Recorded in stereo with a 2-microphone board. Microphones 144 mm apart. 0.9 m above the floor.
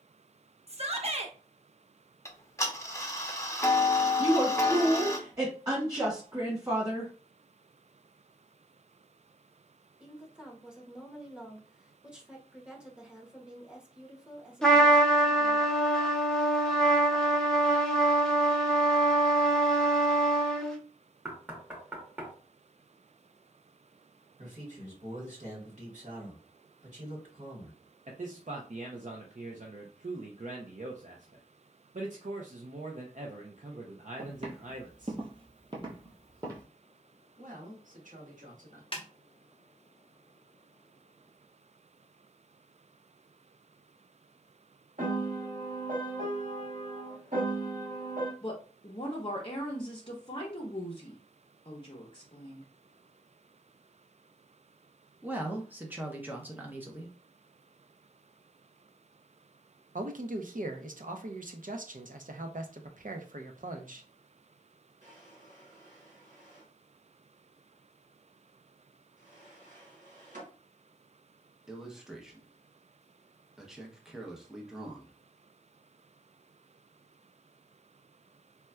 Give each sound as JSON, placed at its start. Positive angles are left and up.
{"t": 0.7, "sound": "a shout", "side_deg": -45, "distance_m": 0.7}
{"t": 2.2, "sound": "ticking", "side_deg": 20, "distance_m": 0.5}
{"t": 4.2, "sound": "a woman speaking", "side_deg": -25, "distance_m": 2.0}
{"t": 10.0, "sound": "a woman speaking", "side_deg": -5, "distance_m": 0.9}
{"t": 14.6, "sound": "a trumpet", "side_deg": 5, "distance_m": 0.6}
{"t": 21.2, "sound": "knocking", "side_deg": -10, "distance_m": 0.9}
{"t": 24.4, "sound": "a man speaking", "side_deg": -55, "distance_m": 1.6}
{"t": 28.1, "sound": "a man speaking", "side_deg": -60, "distance_m": 0.5}
{"t": 34.2, "sound": "footsteps", "side_deg": -40, "distance_m": 1.2}
{"t": 37.4, "sound": "a woman speaking", "side_deg": -65, "distance_m": 1.5}
{"t": 38.9, "sound": "a snare drum", "side_deg": 35, "distance_m": 0.7}
{"t": 45.0, "sound": "a piano", "side_deg": -65, "distance_m": 1.4}
{"t": 48.4, "sound": "a woman speaking", "side_deg": 35, "distance_m": 0.7}
{"t": 55.2, "sound": "a woman speaking", "side_deg": -15, "distance_m": 0.6}
{"t": 60.0, "sound": "a man speaking", "side_deg": -65, "distance_m": 0.6}
{"t": 65.0, "sound": "a drawer", "side_deg": -65, "distance_m": 2.5}
{"t": 71.7, "sound": "a man speaking", "side_deg": -5, "distance_m": 0.7}